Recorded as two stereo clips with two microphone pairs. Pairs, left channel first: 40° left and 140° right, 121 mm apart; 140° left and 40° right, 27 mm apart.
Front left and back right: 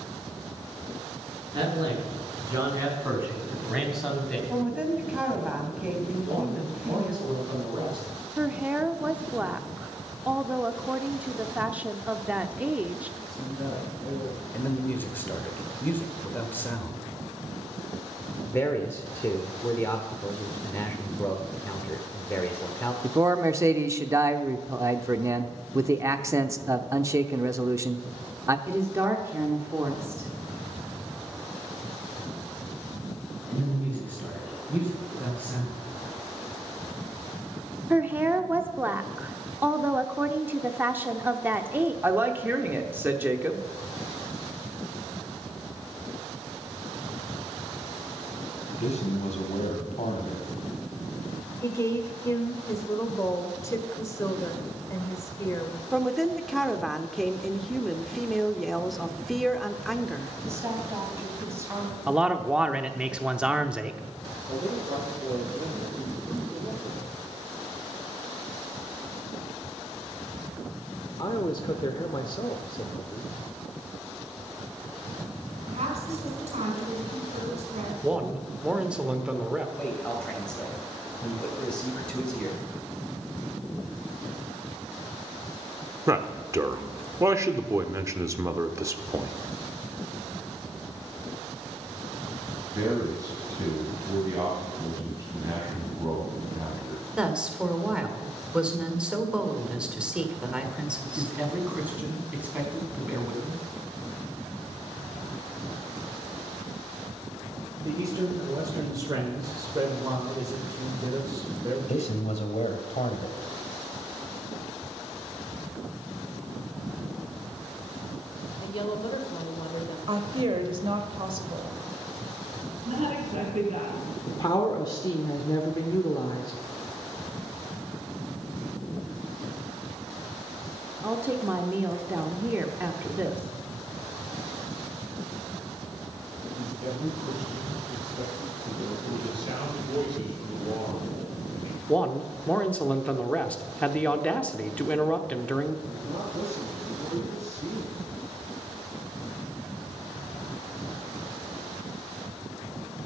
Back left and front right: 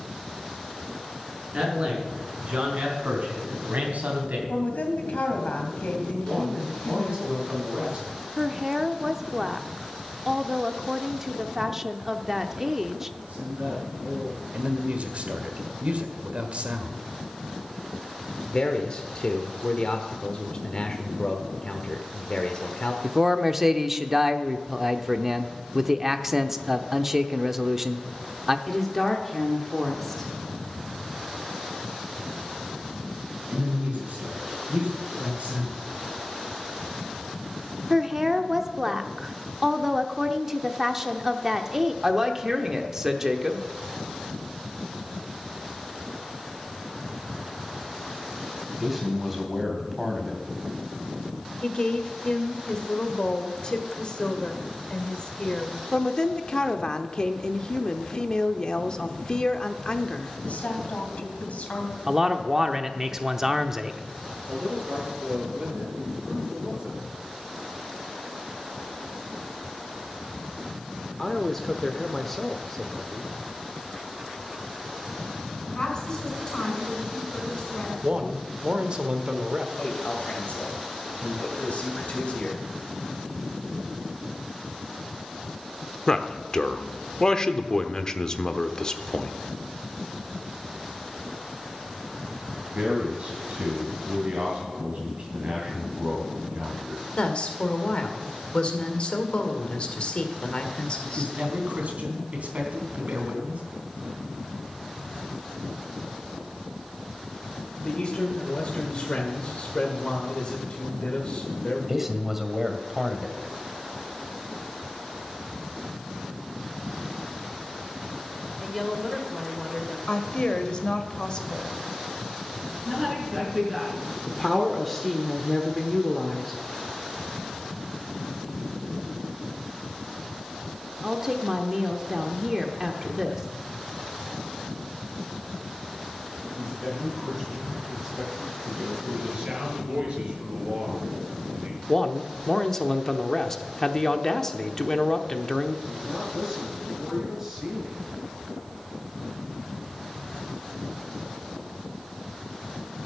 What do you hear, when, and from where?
1.5 s a man speaking: 90° right, 5.5 m; by 4.4 s 40° right, 3.5 m
4.5 s a woman speaking: 140° left, 3 m
6.2 s a man speaking: 90° right, 4 m
8.4 s a woman speaking: 85° right, 0.7 m
13.2 s a man speaking: 50° right, 5.5 m
14.5 s a man speaking: 30° right, 1.7 m
18.5 s a man speaking: 105° left, 1.1 m
23.0 s a man speaking: 105° right, 0.7 m
28.7 s a woman speaking: 150° right, 1.2 m
33.5 s a man speaking: 60° right, 5 m
37.9 s a woman speaking: 95° right, 0.8 m
42.0 s a woman speaking: 85° right, 1.2 m
48.8 s a man speaking: 45° left, 3 m
51.6 s a woman speaking: 100° left, 1.7 m
55.9 s a woman speaking: 130° left, 0.8 m
60.4 s a woman speaking: 155° left, 3 m
62.1 s a man speaking: 75° right, 0.7 m
64.5 s a man speaking: 90° right, 5.5 m
71.2 s a man speaking: 75° left, 0.9 m
75.7 s a woman speaking: 160° right, 4.5 m
78.0 s a man speaking: 60° right, 1.3 m
79.8 s a man speaking: 125° left, 2.5 m
86.1 s a man speaking: 175° left, 0.9 m
92.7 s a man speaking: 80° right, 3 m
97.2 s a woman speaking: 145° left, 1.8 m
101.2 s a man speaking: 60° right, 3 m
107.8 s a man speaking: 175° left, 2 m
111.9 s a man speaking: 40° left, 2.0 m
118.6 s a woman speaking: 65° left, 1.9 m
120.1 s a woman speaking: 175° right, 1.5 m
122.8 s a woman speaking: 125° right, 5 m
124.3 s a woman speaking: 65° left, 1.3 m
131.0 s a woman speaking: 85° right, 0.9 m
136.6 s a man speaking: 105° right, 6.5 m
139.0 s a man speaking: 90° right, 6.5 m
141.9 s a man speaking: 105° left, 1.0 m
145.8 s a man speaking: 110° right, 6.5 m